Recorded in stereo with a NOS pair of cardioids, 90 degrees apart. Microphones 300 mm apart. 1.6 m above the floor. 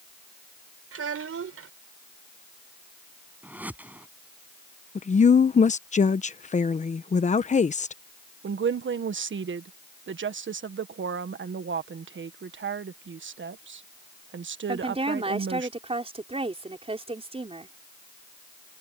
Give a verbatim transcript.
Mommy? But you must judge fairly, without haste. When Gwynplaine was seated, the justice of the quorum and the wapentake retired a few steps, and stood upright in motion. From Penderma I started to cross to Thrace in a coasting steamer.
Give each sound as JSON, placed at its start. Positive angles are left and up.
{"t": 0.9, "sound": "a child speaking", "azimuth_deg": -50}
{"t": 3.4, "sound": "a whoosh", "azimuth_deg": -5}
{"t": 5.0, "sound": "a woman speaking", "azimuth_deg": 25}
{"t": 8.4, "sound": "a woman speaking", "azimuth_deg": -40}
{"t": 14.7, "sound": "a woman speaking", "azimuth_deg": -20}